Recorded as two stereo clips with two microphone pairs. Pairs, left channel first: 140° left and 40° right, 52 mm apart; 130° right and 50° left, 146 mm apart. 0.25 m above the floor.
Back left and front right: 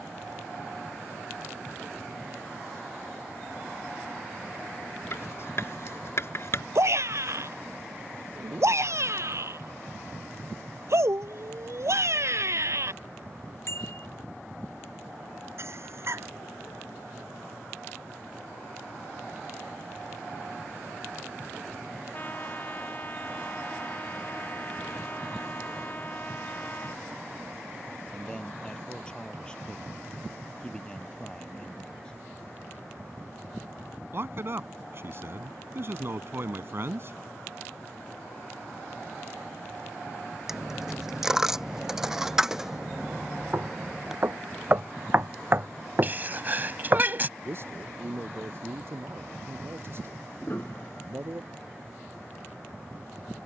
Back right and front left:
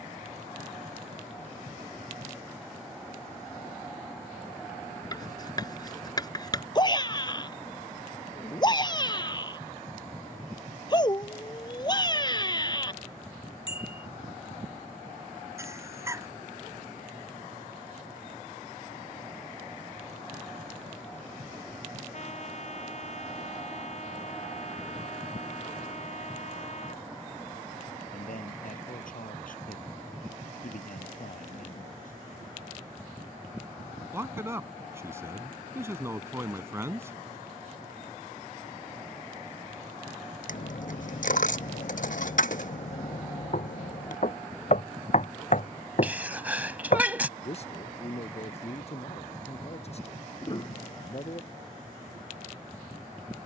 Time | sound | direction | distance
5.1 | writing | 170° left | ?
6.8 | a shout | 70° right | ?
13.7 | a bicycle bell | straight behind | ?
15.6 | breathing | 15° right | ?
22.1 | a trumpet | 165° right | ?
28.1 | a man speaking | 145° right | ?
34.1 | a man speaking | 15° right | ?
40.5 | a dropped coin | 120° right | ?
43.5 | knocking | 90° right | ?
46.0 | a sneeze | 20° right | ?
47.4 | a man speaking | 85° right | ?
50.4 | a piano | straight behind | ?